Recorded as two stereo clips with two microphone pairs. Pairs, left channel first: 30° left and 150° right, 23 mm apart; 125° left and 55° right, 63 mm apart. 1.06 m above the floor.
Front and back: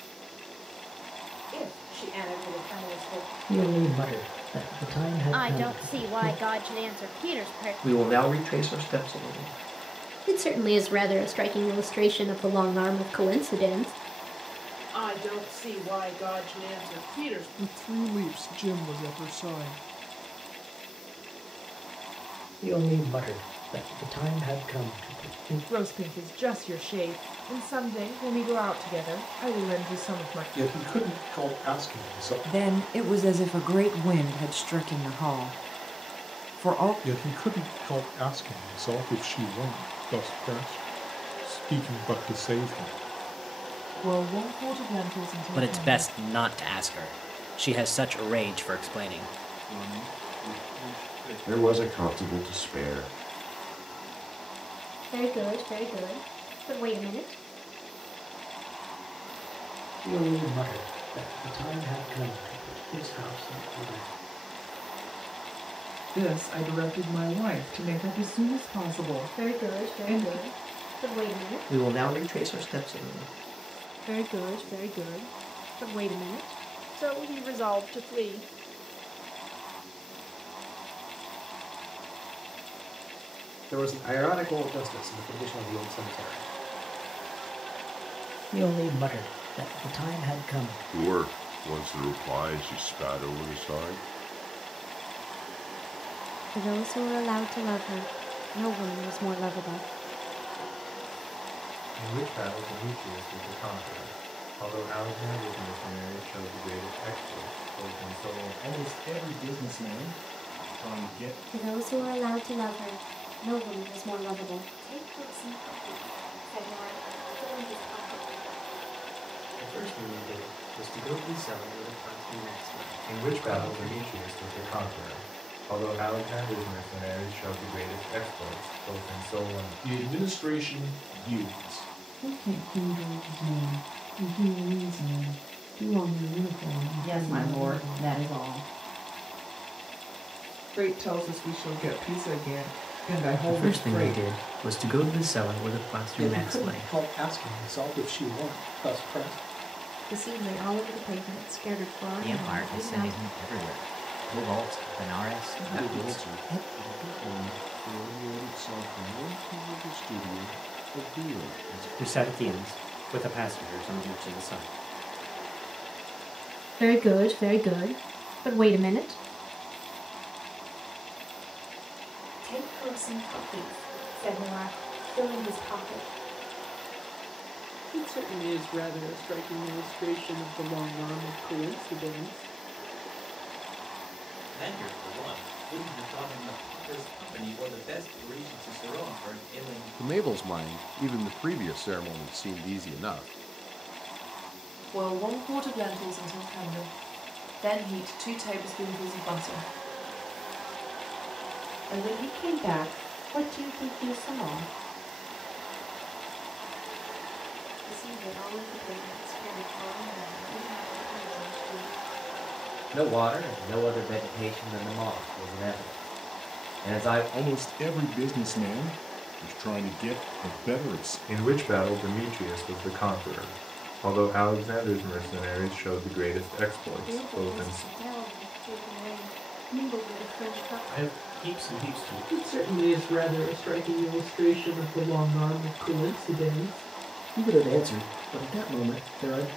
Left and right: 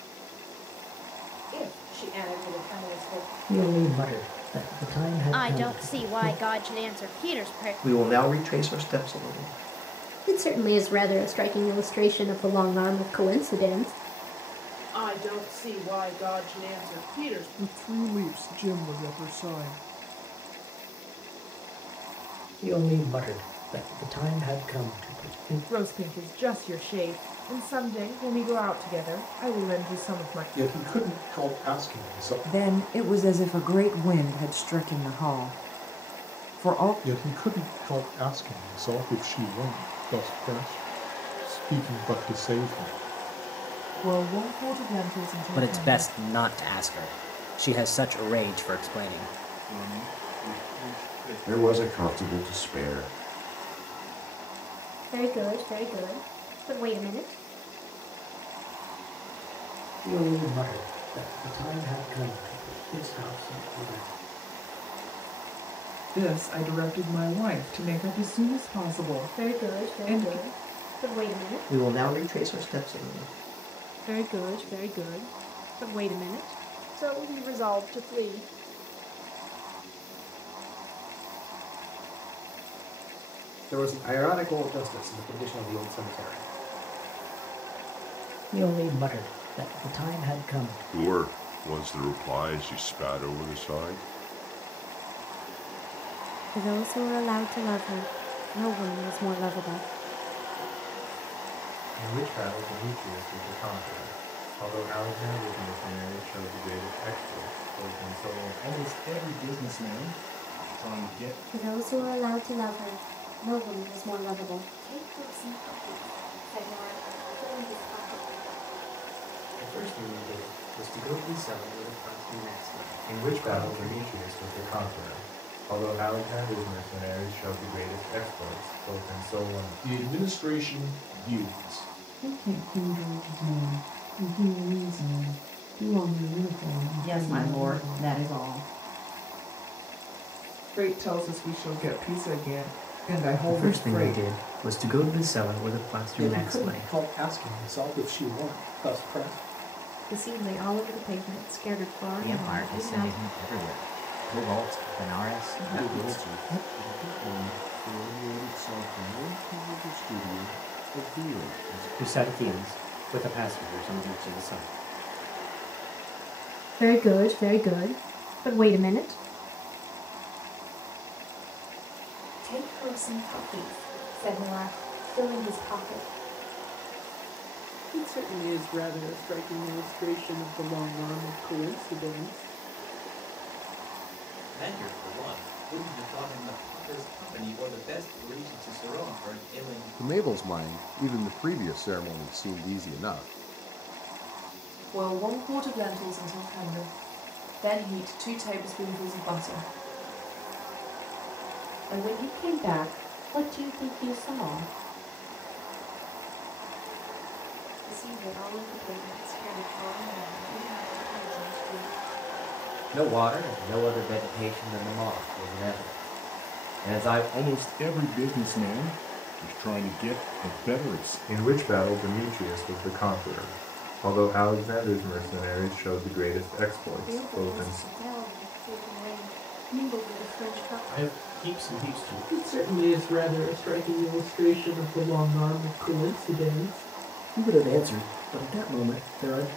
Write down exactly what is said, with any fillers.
You'll need butter. The time has I come. Don't see why God should answer Peter's prayer. We will now retrace our steps a little. It certainly is rather a striking illustration of the long arm of coincidence. I don't see why God should answer Peter's prayer. With three leaps, Jim was at her side. You'll need butter. But the time had come to... Rose pink is just your shade. And someday, when we go out together, I will lend you some of my... Yet he couldn't help asking himself. Then it was as if a great wind had struck in the hall. For all... Yet he couldn't help asking himself if she weren't thus pressed, speaking but to save him. Well, one quart of lentils into But it's time. Best not to ask her. She has such a rage for explaining. There was a constable to spare. Very good, very good. But wait a minute. You'll need butter. The time had come to put this house in order. This I directed my wife to make up as soon as possible. Very good, very and good. But wait a minute. We will now retrace our steps a little. Very good, very good. But wait a minute. So he resolved to flee. There was an ironical justice in the condition of the old cemetery. He only muttered that the time had come. Sure, was the reply as he spat over the side. For those who were allowed to love her, no one was more lovable. In which battle Demetrius was the conqueror, although Alexander's mercenary showed the greatest exploits, both in soul almost every businessman trying to get. For those who were allowed to love her, no one was more lovable. Take books and copies, said Mark, filling his pocket. The first thing he did was to go to the cellar with a constant maximum. In which battle Demetrius was the conqueror, although Alexander's mercenaries showed the greatest exploits, both in soul and... The administration yields. I can't clean your dream. You hear reason. You on your uniform. Yes, my lord, that is all. Fate tells us we shall get pizza again. And I hold the first thing they did was to go to the cellar where the plaster max lay. He couldn't help asking himself if she weren't thus pressed. The seed lay all over the pavement, scattered far. The Empire is sending everywhere. Cobalt, Benares, and Gold. We sat at the ends with the passengers on the beach of the sun. Very good, very good. But wait a minute. Take books and copies, said Noir, filling his pocket. It certainly is rather a striking illustration of the long arm of coincidence. Lanyard, for one, wouldn't have thought him the Potter's company or the best Parisian Cicerone for an ailing... To Mabel's mind, even the previous ceremony seemed easy enough. Boil one quart of lentils until tender. Then heat two tablespoonfuls of butter. And when he came back, what do you think he saw? The seed that all of the pavement scattered far and wide. No water and no other vegetation than the moss was inevitable. And as I almost every businessman was trying to get the better of. In which battle Demetrius was the conqueror, although Alexander's mercenaries showed the greatest exploits, both in... I have heaps and heaps to it. It certainly is rather a striking illustration of the long arm of coincidence. He would have answered, but at that moment there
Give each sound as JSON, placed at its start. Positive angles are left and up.
{"t": 1.5, "sound": "a woman speaking", "azimuth_deg": -60, "distance_m": 4.5}
{"t": 3.5, "sound": "a man speaking", "azimuth_deg": -10, "distance_m": 1.3}
{"t": 5.3, "sound": "a woman speaking", "azimuth_deg": -160, "distance_m": 0.6}
{"t": 7.8, "sound": "a man speaking", "azimuth_deg": 40, "distance_m": 1.8}
{"t": 10.3, "sound": "a woman speaking", "azimuth_deg": 120, "distance_m": 0.7}
{"t": 14.9, "sound": "a woman speaking", "azimuth_deg": -60, "distance_m": 3.5}
{"t": 17.6, "sound": "a woman speaking", "azimuth_deg": -85, "distance_m": 0.5}
{"t": 22.6, "sound": "a man speaking", "azimuth_deg": 30, "distance_m": 3.0}
{"t": 25.7, "sound": "a woman speaking", "azimuth_deg": -105, "distance_m": 0.7}
{"t": 30.6, "sound": "a man speaking", "azimuth_deg": -40, "distance_m": 2.0}
{"t": 32.5, "sound": "a woman speaking", "azimuth_deg": 125, "distance_m": 0.8}
{"t": 37.0, "sound": "a man speaking", "azimuth_deg": -45, "distance_m": 1.0}
{"t": 44.0, "sound": "a woman speaking", "azimuth_deg": 165, "distance_m": 1.1}
{"t": 45.5, "sound": "a man speaking", "azimuth_deg": 130, "distance_m": 0.5}
{"t": 49.7, "sound": "a man speaking", "azimuth_deg": -85, "distance_m": 5.0}
{"t": 51.5, "sound": "a man speaking", "azimuth_deg": -95, "distance_m": 1.6}
{"t": 55.1, "sound": "a woman speaking", "azimuth_deg": 5, "distance_m": 2.0}
{"t": 60.0, "sound": "a man speaking", "azimuth_deg": -20, "distance_m": 3.0}
{"t": 66.2, "sound": "a woman speaking", "azimuth_deg": -120, "distance_m": 2.0}
{"t": 69.4, "sound": "a woman speaking", "azimuth_deg": 5, "distance_m": 2.0}
{"t": 71.7, "sound": "a man speaking", "azimuth_deg": -65, "distance_m": 1.4}
{"t": 74.1, "sound": "a woman speaking", "azimuth_deg": 10, "distance_m": 0.7}
{"t": 77.0, "sound": "a woman speaking", "azimuth_deg": -35, "distance_m": 0.7}
{"t": 83.7, "sound": "a man speaking", "azimuth_deg": 65, "distance_m": 2.0}
{"t": 88.5, "sound": "a man speaking", "azimuth_deg": -55, "distance_m": 1.1}
{"t": 90.9, "sound": "a man speaking", "azimuth_deg": -165, "distance_m": 0.6}
{"t": 96.5, "sound": "a woman speaking", "azimuth_deg": 70, "distance_m": 0.6}
{"t": 102.0, "sound": "a man speaking", "azimuth_deg": 45, "distance_m": 3.0}
{"t": 108.6, "sound": "a man speaking", "azimuth_deg": -90, "distance_m": 6.0}
{"t": 111.5, "sound": "a woman speaking", "azimuth_deg": -45, "distance_m": 2.0}
{"t": 114.8, "sound": "a woman speaking", "azimuth_deg": -70, "distance_m": 6.5}
{"t": 119.6, "sound": "a man speaking", "azimuth_deg": -25, "distance_m": 3.0}
{"t": 123.1, "sound": "a man speaking", "azimuth_deg": -55, "distance_m": 4.0}
{"t": 129.8, "sound": "a man speaking", "azimuth_deg": -55, "distance_m": 2.5}
{"t": 132.2, "sound": "a woman speaking", "azimuth_deg": -55, "distance_m": 1.6}
{"t": 137.0, "sound": "a woman speaking", "azimuth_deg": -135, "distance_m": 1.4}
{"t": 140.8, "sound": "a woman speaking", "azimuth_deg": -110, "distance_m": 4.0}
{"t": 143.5, "sound": "a man speaking", "azimuth_deg": -80, "distance_m": 1.3}
{"t": 146.2, "sound": "a man speaking", "azimuth_deg": -25, "distance_m": 1.9}
{"t": 150.1, "sound": "a woman speaking", "azimuth_deg": 180, "distance_m": 0.9}
{"t": 152.2, "sound": "a man speaking", "azimuth_deg": 150, "distance_m": 1.1}
{"t": 155.6, "sound": "a man speaking", "azimuth_deg": 95, "distance_m": 1.1}
{"t": 162.0, "sound": "a man speaking", "azimuth_deg": -50, "distance_m": 1.3}
{"t": 166.8, "sound": "a woman speaking", "azimuth_deg": 150, "distance_m": 1.1}
{"t": 172.4, "sound": "a woman speaking", "azimuth_deg": -90, "distance_m": 5.5}
{"t": 177.9, "sound": "a woman speaking", "azimuth_deg": 75, "distance_m": 1.9}
{"t": 184.5, "sound": "a man speaking", "azimuth_deg": -60, "distance_m": 5.0}
{"t": 190.0, "sound": "a man speaking", "azimuth_deg": 125, "distance_m": 0.5}
{"t": 194.9, "sound": "a woman speaking", "azimuth_deg": -65, "distance_m": 2.5}
{"t": 201.9, "sound": "a woman speaking", "azimuth_deg": -45, "distance_m": 3.0}
{"t": 207.8, "sound": "a woman speaking", "azimuth_deg": -105, "distance_m": 4.5}
{"t": 212.9, "sound": "a man speaking", "azimuth_deg": 5, "distance_m": 2.0}
{"t": 217.3, "sound": "a man speaking", "azimuth_deg": 80, "distance_m": 0.9}
{"t": 221.3, "sound": "a man speaking", "azimuth_deg": 100, "distance_m": 1.4}
{"t": 226.8, "sound": "a woman speaking", "azimuth_deg": 0, "distance_m": 3.0}
{"t": 230.9, "sound": "a man speaking", "azimuth_deg": -70, "distance_m": 5.5}
{"t": 232.3, "sound": "a woman speaking", "azimuth_deg": -110, "distance_m": 3.5}
{"t": 237.4, "sound": "a man speaking", "azimuth_deg": 5, "distance_m": 1.7}